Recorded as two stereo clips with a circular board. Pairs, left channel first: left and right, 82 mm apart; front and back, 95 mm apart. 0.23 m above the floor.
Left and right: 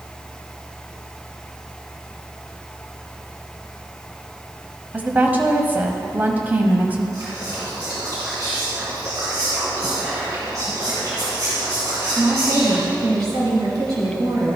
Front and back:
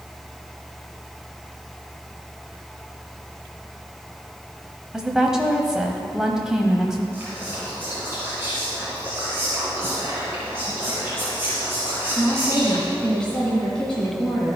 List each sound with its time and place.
4.9 s a woman speaking: 110° right, 1.0 m
7.1 s whispering: 120° right, 2.0 m
12.2 s a woman speaking: 80° right, 2.5 m